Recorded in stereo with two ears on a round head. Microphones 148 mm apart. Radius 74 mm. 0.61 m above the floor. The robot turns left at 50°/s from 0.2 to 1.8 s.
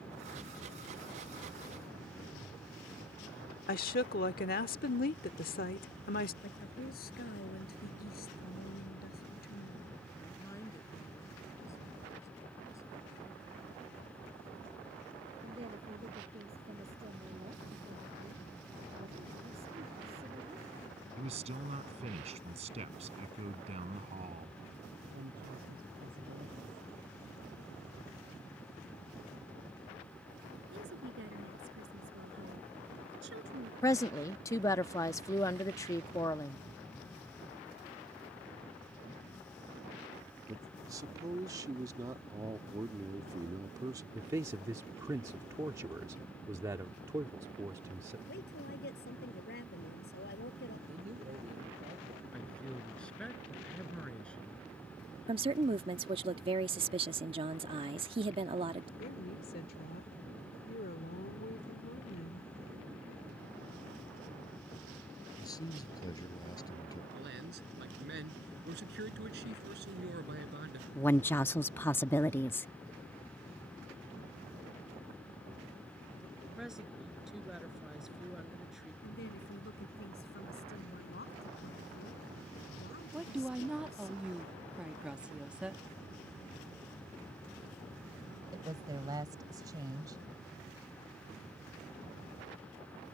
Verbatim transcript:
I shook like an aspen leaf at the sight, and my... Like a blue sky went to the east on the moon desolate behind it. And then if we look at things from a standing left, he was still not finished when steps echoed down the hall. Presently, two butterflies flew under the tree quarreling. But suppose she was not all ordinary female person. The face of this prince of torturers was that of Teufelsforst himself. Wait till I get something to wrap him in, so I won't get up in you. I feel respect and admiration. From certain movements which looked very suspicious in John's eyes, he had been allotted... Secured to achieve for Senor by a bond of... One jostles possibilities. Presently, two butterflies flew under the tree. And then if you look at things from a still more lofty... What do I not owe you? cried Graciosa. It was their last exchange.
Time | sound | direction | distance
3.7 | a woman speaking | 60° left (ahead or behind) | ?
6.4 | a woman speaking | 60° left (ahead or behind) | ?
10.2 | a woman speaking | 20° left (ahead or behind) | ?
15.4 | a woman speaking | 40° right (ahead or behind) | ?
21.2 | a man speaking | 40° right (ahead or behind) | ?
25.1 | a woman speaking | 60° right (ahead or behind) | ?
30.7 | a woman speaking | 80° right | ?
33.8 | a woman speaking | 20° left (ahead or behind) | ?
40.5 | a man speaking | 20° right (ahead or behind) | ?
44.1 | a man speaking | 20° right (ahead or behind) | ?
48.3 | a woman speaking | 65° left (ahead or behind) | ?
50.9 | a man speaking | 40° right (ahead or behind) | ?
52.3 | a man speaking | 5° left (ahead or behind) | ?
55.3 | a woman speaking | 35° right (ahead or behind) | ?
59.0 | a woman speaking | 60° left (ahead or behind) | ?
65.4 | a man speaking | 25° left (ahead or behind) | ?
67.1 | a man speaking | 70° right (ahead or behind) | ?
71.0 | a woman speaking | 15° left (ahead or behind) | ?
76.6 | a woman speaking | 5° right (ahead or behind) | ?
79.0 | a woman speaking | 70° left (ahead or behind) | ?
83.1 | a woman speaking | 5° right (ahead or behind) | ?
88.5 | a woman speaking | 25° right (ahead or behind) | ?